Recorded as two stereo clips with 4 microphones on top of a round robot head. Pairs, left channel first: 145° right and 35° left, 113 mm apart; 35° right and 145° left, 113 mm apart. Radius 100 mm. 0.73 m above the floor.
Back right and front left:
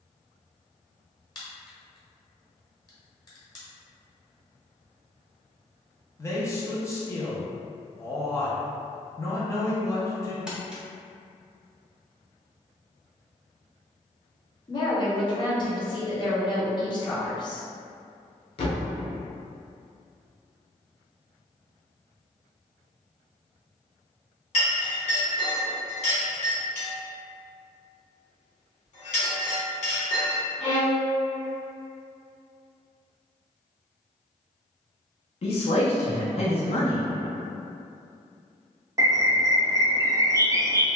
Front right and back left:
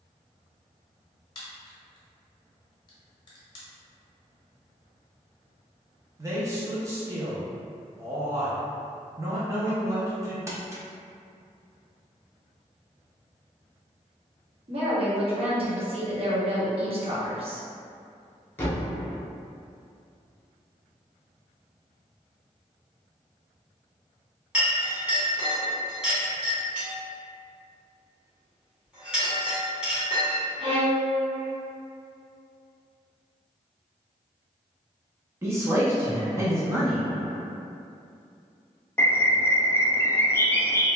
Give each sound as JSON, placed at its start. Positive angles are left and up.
{"t": 1.4, "sound": "a crack", "azimuth_deg": -90, "distance_m": 0.7}
{"t": 6.2, "sound": "a man speaking", "azimuth_deg": 175, "distance_m": 0.8}
{"t": 10.5, "sound": "crumpling", "azimuth_deg": 110, "distance_m": 1.0}
{"t": 14.7, "sound": "a woman speaking", "azimuth_deg": 170, "distance_m": 1.2}
{"t": 18.6, "sound": "a thud", "azimuth_deg": -110, "distance_m": 0.9}
{"t": 24.5, "sound": "a clink", "azimuth_deg": -135, "distance_m": 1.9}
{"t": 30.6, "sound": "a violin", "azimuth_deg": -170, "distance_m": 1.6}
{"t": 35.4, "sound": "a man speaking", "azimuth_deg": -155, "distance_m": 0.8}
{"t": 39.0, "sound": "a bird", "azimuth_deg": 10, "distance_m": 0.5}